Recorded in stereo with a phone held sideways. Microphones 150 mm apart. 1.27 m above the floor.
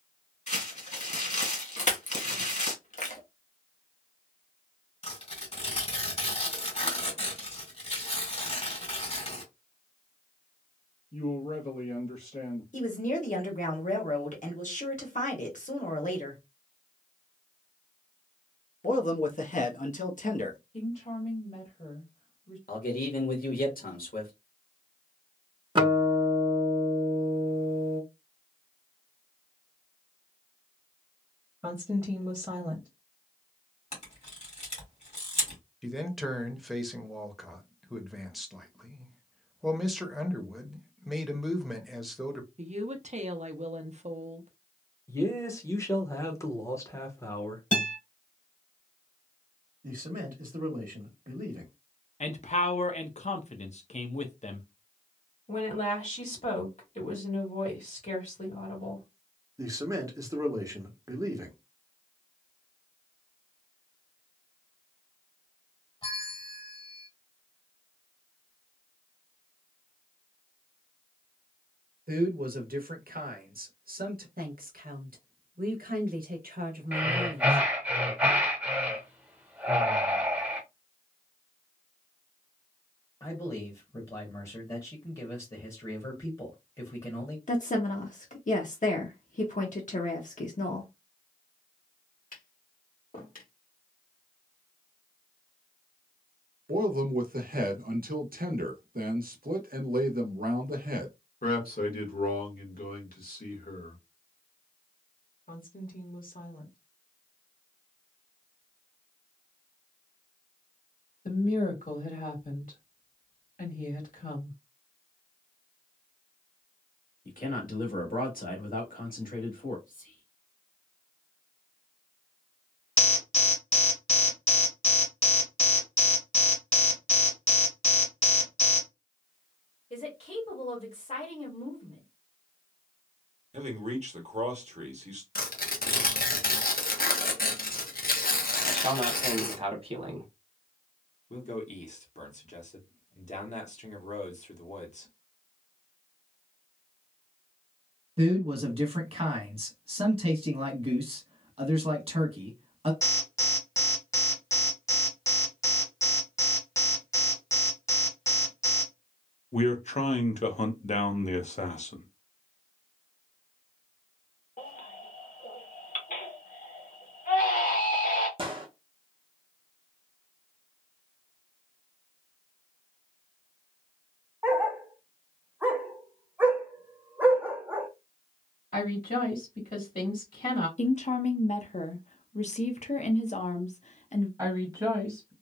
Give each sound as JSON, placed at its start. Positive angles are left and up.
{"t": 0.5, "sound": "crumpling", "side_deg": 50, "distance_m": 1.9}
{"t": 1.8, "sound": "crushing", "side_deg": 55, "distance_m": 0.8}
{"t": 5.0, "sound": "tearing paper", "side_deg": 45, "distance_m": 1.9}
{"t": 11.1, "sound": "a man speaking", "side_deg": 45, "distance_m": 1.2}
{"t": 12.7, "sound": "a woman speaking", "side_deg": 60, "distance_m": 1.1}
{"t": 18.8, "sound": "a man speaking", "side_deg": 60, "distance_m": 0.6}
{"t": 20.7, "sound": "a woman speaking", "side_deg": 45, "distance_m": 1.2}
{"t": 22.7, "sound": "a man speaking", "side_deg": 75, "distance_m": 1.1}
{"t": 25.8, "sound": "a guitar", "side_deg": -35, "distance_m": 0.8}
{"t": 31.6, "sound": "a woman speaking", "side_deg": -20, "distance_m": 0.8}
{"t": 33.9, "sound": "a camera shutter", "side_deg": 50, "distance_m": 1.5}
{"t": 35.8, "sound": "a man speaking", "side_deg": 0, "distance_m": 0.7}
{"t": 42.6, "sound": "a woman speaking", "side_deg": -50, "distance_m": 0.5}
{"t": 45.1, "sound": "a man speaking", "side_deg": 20, "distance_m": 0.7}
{"t": 47.7, "sound": "a guitar", "side_deg": 55, "distance_m": 1.7}
{"t": 49.8, "sound": "a man speaking", "side_deg": -65, "distance_m": 0.9}
{"t": 52.2, "sound": "a man speaking", "side_deg": 50, "distance_m": 0.7}
{"t": 55.5, "sound": "a woman speaking", "side_deg": 55, "distance_m": 1.6}
{"t": 59.6, "sound": "a man speaking", "side_deg": -20, "distance_m": 0.8}
{"t": 66.0, "sound": "a bell", "side_deg": 35, "distance_m": 0.8}
{"t": 72.1, "sound": "a man speaking", "side_deg": -80, "distance_m": 0.8}
{"t": 74.4, "sound": "a woman speaking", "side_deg": -75, "distance_m": 0.9}
{"t": 76.9, "sound": "breathing", "side_deg": -10, "distance_m": 1.0}
{"t": 83.2, "sound": "a man speaking", "side_deg": 35, "distance_m": 1.1}
{"t": 87.5, "sound": "a woman speaking", "side_deg": 60, "distance_m": 0.6}
{"t": 92.3, "sound": "tapping", "side_deg": 65, "distance_m": 1.4}
{"t": 96.7, "sound": "a man speaking", "side_deg": -75, "distance_m": 0.8}
{"t": 101.4, "sound": "a man speaking", "side_deg": 85, "distance_m": 1.1}
{"t": 105.5, "sound": "a woman speaking", "side_deg": 70, "distance_m": 1.1}
{"t": 111.2, "sound": "a woman speaking", "side_deg": 65, "distance_m": 1.5}
{"t": 117.2, "sound": "a man speaking", "side_deg": 70, "distance_m": 1.5}
{"t": 119.9, "sound": "whispering", "side_deg": 60, "distance_m": 1.2}
{"t": 123.0, "sound": "an alarm", "side_deg": 45, "distance_m": 1.8}
{"t": 129.9, "sound": "a woman speaking", "side_deg": 45, "distance_m": 1.3}
{"t": 133.5, "sound": "a man speaking", "side_deg": -50, "distance_m": 0.9}
{"t": 135.3, "sound": "tearing paper", "side_deg": 80, "distance_m": 0.6}
{"t": 138.7, "sound": "a man speaking", "side_deg": -40, "distance_m": 1.0}
{"t": 141.3, "sound": "a man speaking", "side_deg": 55, "distance_m": 0.9}
{"t": 148.2, "sound": "a man speaking", "side_deg": -40, "distance_m": 1.2}
{"t": 153.0, "sound": "an alarm", "side_deg": 20, "distance_m": 1.1}
{"t": 159.5, "sound": "a man speaking", "side_deg": 50, "distance_m": 0.6}
{"t": 164.6, "sound": "a baby crying", "side_deg": 65, "distance_m": 0.9}
{"t": 168.4, "sound": "a gunshot", "side_deg": -35, "distance_m": 0.8}
{"t": 174.4, "sound": "a dog barking", "side_deg": -10, "distance_m": 0.7}
{"t": 178.7, "sound": "a woman speaking", "side_deg": 70, "distance_m": 1.6}
{"t": 180.8, "sound": "a woman speaking", "side_deg": 50, "distance_m": 0.6}
{"t": 184.4, "sound": "a woman speaking", "side_deg": -25, "distance_m": 0.9}